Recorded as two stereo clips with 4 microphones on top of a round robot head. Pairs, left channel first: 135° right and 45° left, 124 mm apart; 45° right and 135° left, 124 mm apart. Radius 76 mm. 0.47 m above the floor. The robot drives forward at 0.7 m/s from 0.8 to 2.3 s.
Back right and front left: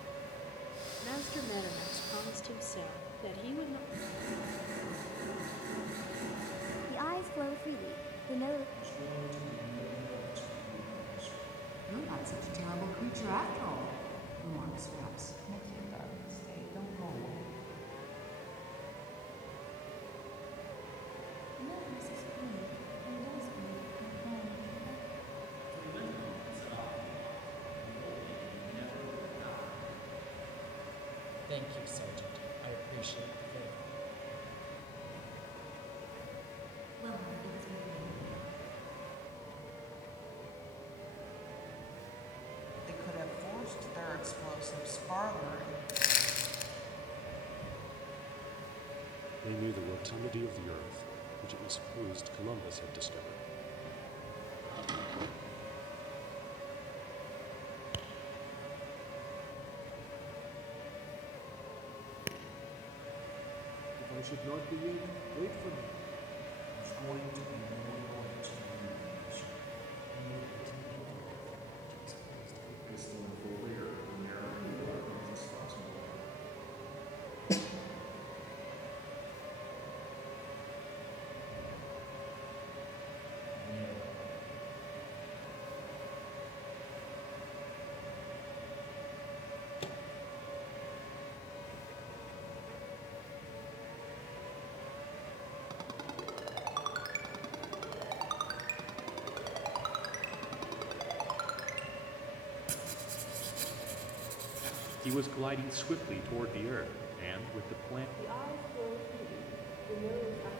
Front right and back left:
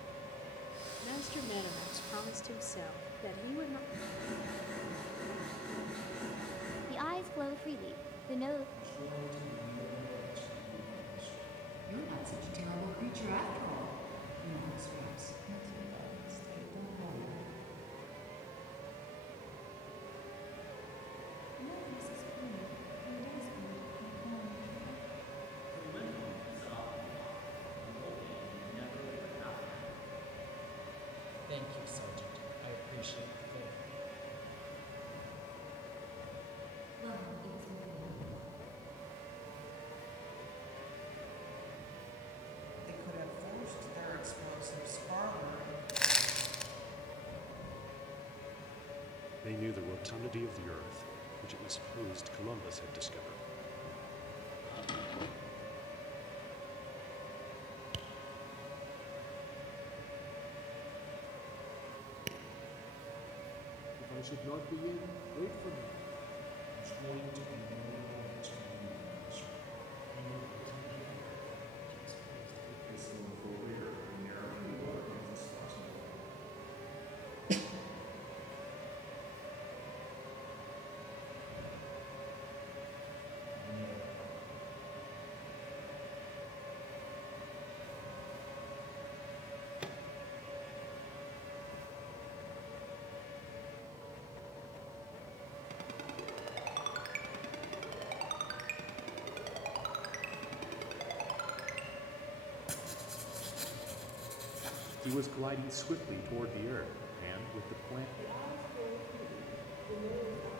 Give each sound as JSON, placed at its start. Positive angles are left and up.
{"t": 1.0, "sound": "a woman speaking", "azimuth_deg": -55, "distance_m": 1.2}
{"t": 3.9, "sound": "sawing", "azimuth_deg": 40, "distance_m": 6.5}
{"t": 6.9, "sound": "a woman speaking", "azimuth_deg": -115, "distance_m": 0.7}
{"t": 8.8, "sound": "a man speaking", "azimuth_deg": 75, "distance_m": 7.0}
{"t": 11.9, "sound": "a woman speaking", "azimuth_deg": 115, "distance_m": 4.0}
{"t": 15.5, "sound": "a woman speaking", "azimuth_deg": 145, "distance_m": 4.0}
{"t": 21.6, "sound": "a woman speaking", "azimuth_deg": -20, "distance_m": 3.5}
{"t": 25.7, "sound": "a man speaking", "azimuth_deg": 35, "distance_m": 8.0}
{"t": 31.5, "sound": "a woman speaking", "azimuth_deg": 90, "distance_m": 2.0}
{"t": 37.0, "sound": "a woman speaking", "azimuth_deg": 85, "distance_m": 6.0}
{"t": 42.9, "sound": "a woman speaking", "azimuth_deg": 140, "distance_m": 3.0}
{"t": 45.9, "sound": "crushing", "azimuth_deg": -130, "distance_m": 2.0}
{"t": 49.4, "sound": "a man speaking", "azimuth_deg": 50, "distance_m": 0.9}
{"t": 54.6, "sound": "a drawer", "azimuth_deg": -5, "distance_m": 0.8}
{"t": 57.9, "sound": "tapping", "azimuth_deg": 115, "distance_m": 1.3}
{"t": 64.0, "sound": "a man speaking", "azimuth_deg": -5, "distance_m": 1.4}
{"t": 66.8, "sound": "a man speaking", "azimuth_deg": 115, "distance_m": 4.0}
{"t": 70.1, "sound": "a man speaking", "azimuth_deg": -125, "distance_m": 4.5}
{"t": 72.8, "sound": "a man speaking", "azimuth_deg": 105, "distance_m": 7.0}
{"t": 77.5, "sound": "a snare drum", "azimuth_deg": 160, "distance_m": 1.6}
{"t": 83.6, "sound": "a man speaking", "azimuth_deg": 135, "distance_m": 6.5}
{"t": 89.8, "sound": "a microwave", "azimuth_deg": -150, "distance_m": 1.2}
{"t": 95.7, "sound": "a ringtone", "azimuth_deg": 105, "distance_m": 2.0}
{"t": 102.7, "sound": "writing", "azimuth_deg": 45, "distance_m": 2.5}
{"t": 105.0, "sound": "a man speaking", "azimuth_deg": 115, "distance_m": 1.2}
{"t": 108.2, "sound": "a woman speaking", "azimuth_deg": 120, "distance_m": 1.9}